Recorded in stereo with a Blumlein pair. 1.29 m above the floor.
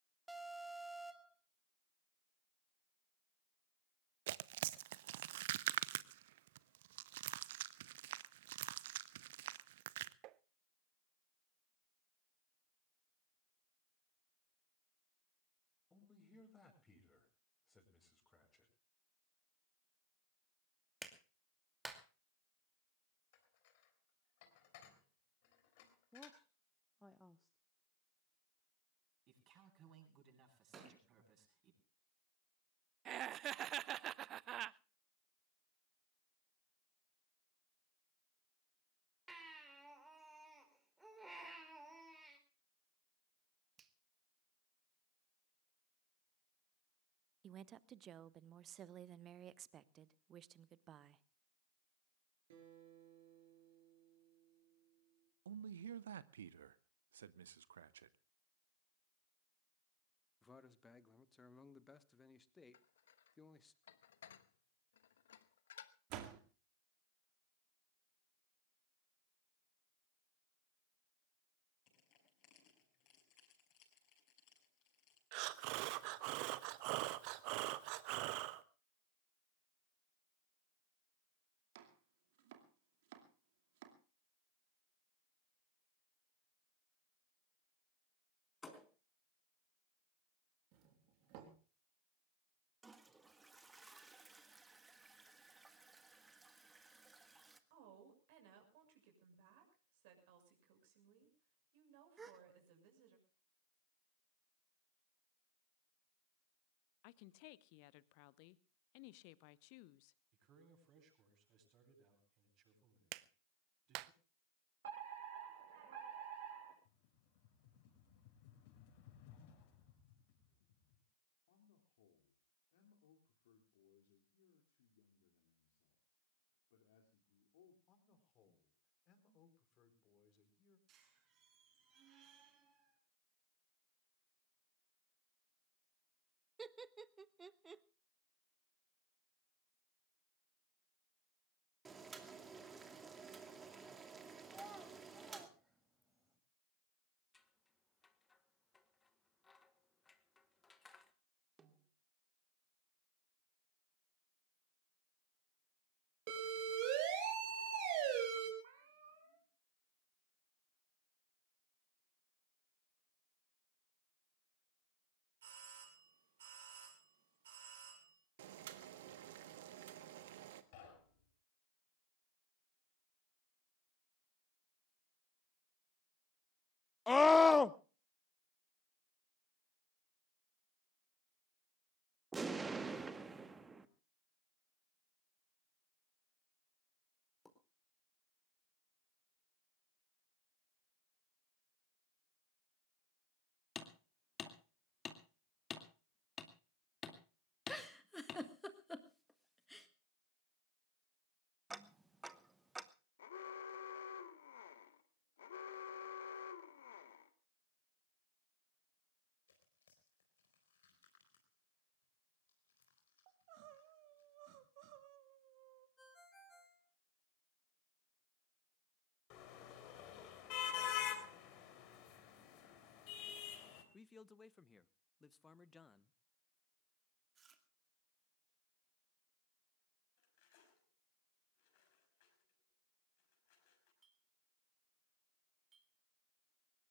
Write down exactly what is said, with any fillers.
"Only hear that, Peter," said Missus Cratchit. "What?" I asked. "If calico ain't good enough for such a purpose, it..." He went up to Job and, more civilly than Mary expected, wished him goodbye. "Only hear that, Peter," said Missus Cratchit. Nevada's bag limits are among the best of any state. The only... St- "Oh, Enna, won't you give them back?" said Elsie coaxingly. "You know Flora is a visitor." "I can take," he added proudly, "any shape I choose." Incurring a fresh horse, I started out in a cheerful mood. Dis- On the whole, M O preferred boys a year or two younger than himself. But as he grew old, on the whole, M O preferred boys a year... Oh! Three fields away from here lives Farmer John.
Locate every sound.
0.3 s an alarm: 5° right, 2.5 m
4.3 s tearing paper: 55° right, 0.6 m
10.2 s tapping: 35° right, 0.5 m
15.9 s a man speaking: 10° left, 5.5 m
21.0 s a clap: 10° right, 2.5 m
23.3 s dishes clattering: 50° left, 3.5 m
26.1 s a woman speaking: 5° left, 0.8 m
29.3 s a man speaking: 35° right, 9 m
30.7 s a thud: 25° right, 4.5 m
33.0 s laughter: 30° right, 0.6 m
39.3 s a baby crying: 10° right, 3.5 m
43.8 s a finger snap: 25° right, 1.5 m
47.4 s a woman speaking: 30° right, 0.9 m
52.5 s a guitar: 55° right, 6.5 m
55.5 s a man speaking: 65° right, 0.6 m
60.4 s a man speaking: 15° left, 1.4 m
62.7 s dishes clattering: 65° left, 0.9 m
66.1 s a door slam: 40° right, 2.5 m
71.9 s crushing: 40° left, 6.5 m
75.3 s breathing: 45° right, 0.9 m
81.8 s chopping: 55° right, 2.5 m
88.6 s a thud: 15° left, 4 m
90.7 s a doorbell: 45° right, 3.5 m
92.8 s a toilet flushing: 10° right, 1.6 m
97.7 s a woman speaking: 50° right, 6.5 m
102.2 s a gasp: 15° right, 1.6 m
107.0 s a woman speaking: 45° left, 0.9 m
110.3 s a man speaking: 40° right, 9.5 m
113.1 s a clap: 40° right, 0.7 m
114.8 s a fire alarm: 60° right, 7 m
116.8 s a rattle: 50° left, 6.5 m
121.5 s a man speaking: 60° left, 2.5 m
127.9 s a man speaking: 35° left, 4 m
130.9 s a squeak: 35° right, 8 m
136.6 s laughter: 15° right, 0.7 m
141.8 s boiling: 15° right, 2.5 m
144.5 s a child speaking: 5° right, 6 m
147.3 s scissors: 15° left, 1.6 m
151.6 s a snare drum: 20° right, 2 m
156.3 s a siren: 50° right, 6 m
158.6 s a cat meowing: 60° right, 4.5 m
165.4 s a doorbell: 60° right, 7 m
168.4 s boiling: 55° right, 1.2 m
170.7 s knocking: 50° left, 8 m
177.1 s a scream: 10° left, 0.7 m
182.3 s an explosion: 15° right, 1.3 m
187.4 s a pop: 10° left, 4 m
193.8 s hammering: 20° left, 2.5 m
197.7 s a giggle: 5° left, 1.7 m
201.7 s ticking: 10° right, 1.1 m
203.2 s an alarm: 65° left, 1.2 m
209.5 s tearing paper: 70° left, 4.5 m
213.3 s crying: 45° right, 1.8 m
216.0 s a ringtone: 10° left, 6 m
219.3 s a car horn: 45° left, 3 m
223.9 s a man speaking: 15° left, 0.9 m
227.3 s chewing: 25° right, 2.5 m
230.2 s cutlery clinking: 50° left, 6 m
234.0 s a clink: 20° right, 3.5 m